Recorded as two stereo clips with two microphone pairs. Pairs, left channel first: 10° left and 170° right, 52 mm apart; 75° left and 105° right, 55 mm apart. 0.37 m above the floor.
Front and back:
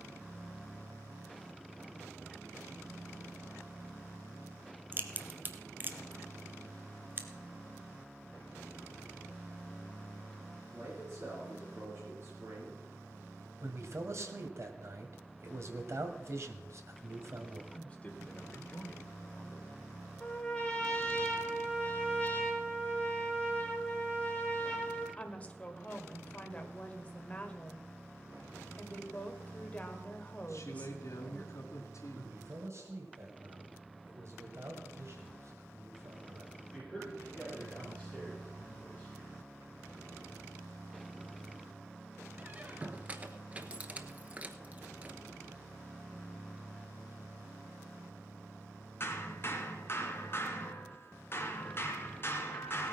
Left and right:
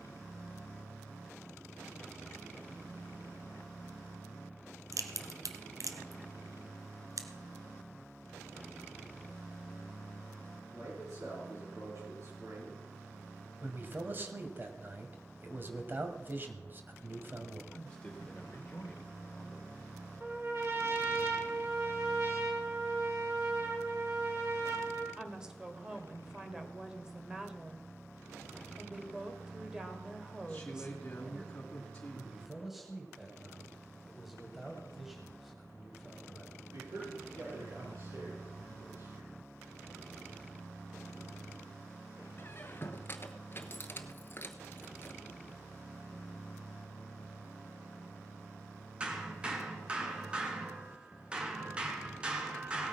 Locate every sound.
4.9 s a crack: 120° right, 1.1 m
10.7 s a man speaking: 130° right, 5 m
13.6 s a man speaking: 155° right, 1.7 m
17.7 s a man speaking: 30° left, 1.3 m
20.2 s a trumpet: 65° right, 3.5 m
25.2 s a woman speaking: 35° right, 1.6 m
30.5 s a woman speaking: 5° left, 2.5 m
32.1 s a man speaking: 170° left, 1.8 m
36.7 s a man speaking: 100° right, 7 m
42.4 s a squeak: 125° left, 1.0 m
49.0 s hammering: 35° right, 2 m